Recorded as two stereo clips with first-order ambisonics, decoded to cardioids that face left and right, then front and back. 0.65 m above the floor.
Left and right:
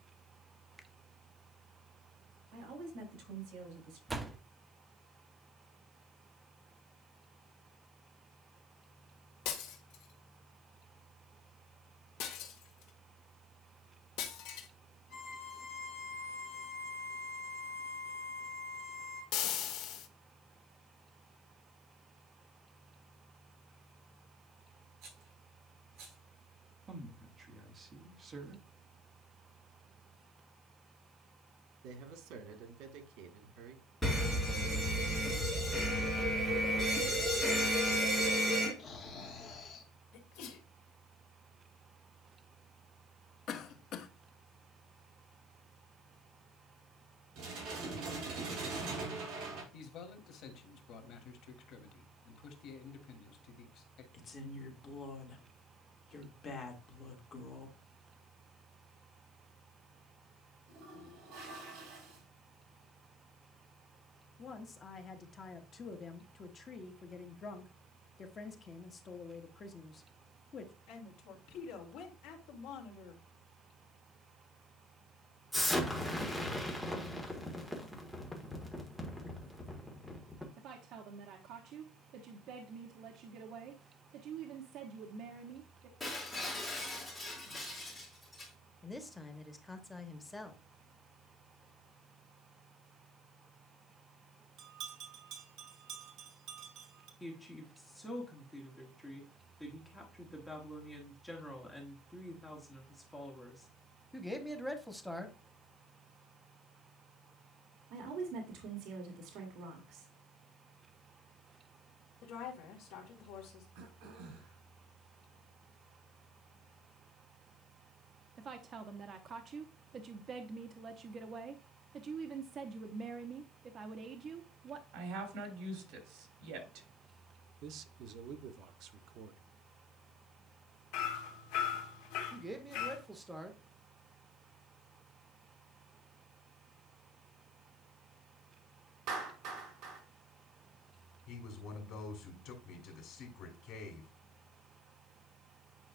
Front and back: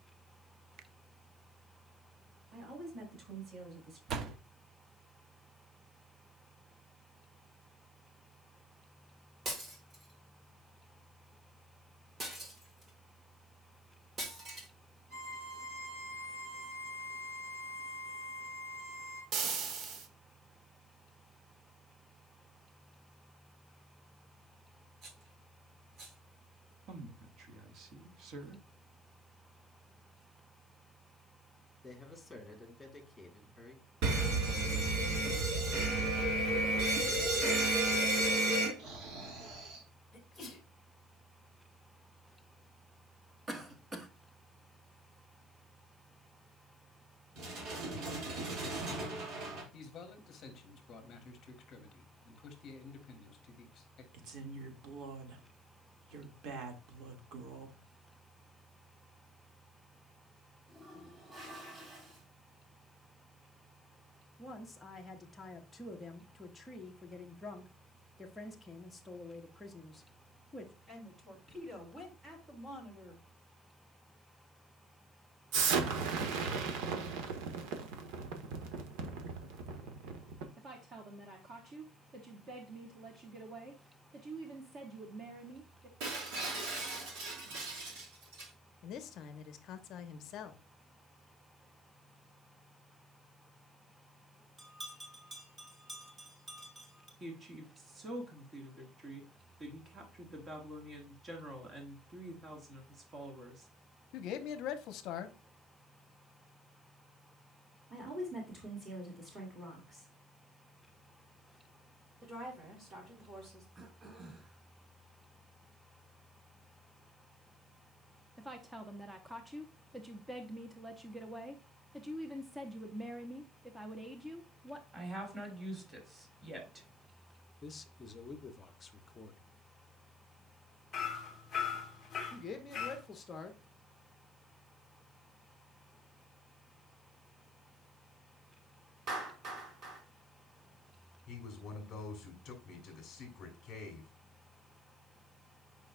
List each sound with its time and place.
0.8 s a finger snap: 175° left, 0.5 m
2.5 s a woman speaking: 125° right, 5.5 m
4.1 s a door slam: 160° right, 0.6 m
9.4 s breaking glass: 110° left, 1.6 m
15.1 s a violin: 145° left, 3.5 m
19.3 s frying: 130° left, 0.8 m
25.0 s a rattle: 135° right, 5.5 m
26.9 s a man speaking: 155° right, 1.2 m
31.8 s a man speaking: 85° right, 1.4 m
34.0 s a fire alarm: 175° left, 2.5 m
38.8 s snoring: 145° left, 1.9 m
40.1 s a sneeze: 85° left, 2 m
43.5 s a cough: 110° left, 0.7 m
47.4 s dishes clattering: 135° right, 5 m
49.7 s a man speaking: 50° left, 1.5 m
54.1 s a woman speaking: 150° left, 1.6 m
60.7 s a toilet flushing: 105° right, 5 m
64.4 s a woman speaking: 75° left, 0.9 m
70.9 s a woman speaking: 105° left, 2.0 m
75.5 s an explosion: 175° left, 1.2 m
80.6 s a woman speaking: 125° right, 1.0 m
86.0 s breaking glass: 175° left, 4 m
88.8 s a woman speaking: 10° left, 0.8 m
94.6 s a bell: 115° right, 1.3 m
97.2 s a woman speaking: 160° left, 1.2 m
104.1 s a man speaking: straight ahead, 0.8 m
107.9 s a woman speaking: 115° right, 1.7 m
112.2 s a woman speaking: 120° left, 1.9 m
113.8 s throat clearing: 110° right, 5.5 m
118.4 s a woman speaking: 100° right, 0.6 m
124.9 s a woman speaking: 110° right, 2.5 m
127.6 s a man speaking: 65° right, 0.7 m
130.9 s hammering: 70° left, 1.5 m
132.3 s a man speaking: 20° right, 0.8 m
139.1 s a clap: 130° right, 4 m
141.3 s a man speaking: 55° left, 2 m